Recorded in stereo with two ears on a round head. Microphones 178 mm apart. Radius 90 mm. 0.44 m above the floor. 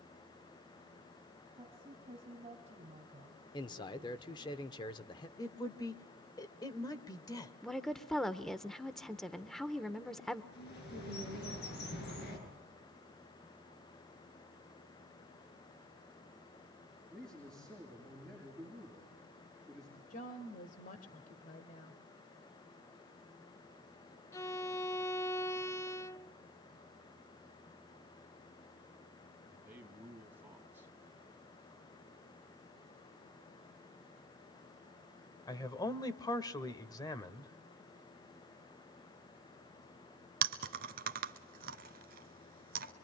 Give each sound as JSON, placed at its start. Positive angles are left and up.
{"t": 1.6, "sound": "a woman speaking", "side_deg": -25, "distance_m": 4.0}
{"t": 3.5, "sound": "a man speaking", "side_deg": 20, "distance_m": 0.8}
{"t": 5.4, "sound": "a woman speaking", "side_deg": 20, "distance_m": 1.4}
{"t": 7.6, "sound": "a woman speaking", "side_deg": 0, "distance_m": 0.9}
{"t": 10.5, "sound": "a bird", "side_deg": 55, "distance_m": 8.5}
{"t": 17.1, "sound": "a man speaking", "side_deg": 5, "distance_m": 7.5}
{"t": 20.1, "sound": "a woman speaking", "side_deg": 40, "distance_m": 1.5}
{"t": 24.3, "sound": "a violin", "side_deg": 15, "distance_m": 0.7}
{"t": 29.5, "sound": "a man speaking", "side_deg": -10, "distance_m": 3.5}
{"t": 35.5, "sound": "a man speaking", "side_deg": 20, "distance_m": 1.3}
{"t": 40.4, "sound": "chewing", "side_deg": -50, "distance_m": 1.2}